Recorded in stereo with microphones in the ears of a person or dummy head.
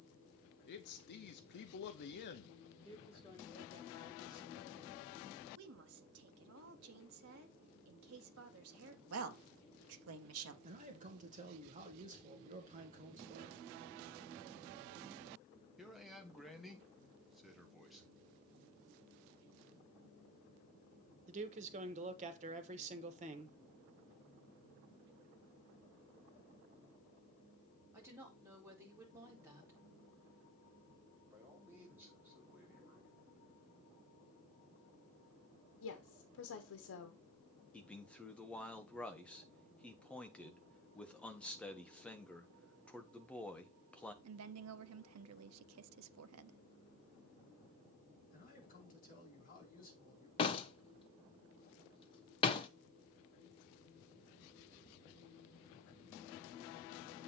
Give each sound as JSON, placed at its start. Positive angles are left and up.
{"t": 0.7, "sound": "a man speaking", "side_deg": 50, "distance_m": 0.6}
{"t": 2.8, "sound": "a man speaking", "side_deg": 15, "distance_m": 5.5}
{"t": 5.6, "sound": "a woman speaking", "side_deg": -85, "distance_m": 1.4}
{"t": 9.1, "sound": "a woman speaking", "side_deg": -85, "distance_m": 1.1}
{"t": 10.6, "sound": "a man speaking", "side_deg": -40, "distance_m": 1.8}
{"t": 15.8, "sound": "a man speaking", "side_deg": -5, "distance_m": 1.2}
{"t": 21.3, "sound": "a man speaking", "side_deg": -40, "distance_m": 1.1}
{"t": 27.9, "sound": "a woman speaking", "side_deg": -15, "distance_m": 3.0}
{"t": 31.3, "sound": "a man speaking", "side_deg": -10, "distance_m": 3.0}
{"t": 35.8, "sound": "a woman speaking", "side_deg": 70, "distance_m": 1.1}
{"t": 37.7, "sound": "a man speaking", "side_deg": 5, "distance_m": 0.9}
{"t": 44.2, "sound": "a woman speaking", "side_deg": -80, "distance_m": 0.5}
{"t": 48.3, "sound": "a man speaking", "side_deg": 40, "distance_m": 3.5}
{"t": 50.4, "sound": "a door slam", "side_deg": 30, "distance_m": 0.8}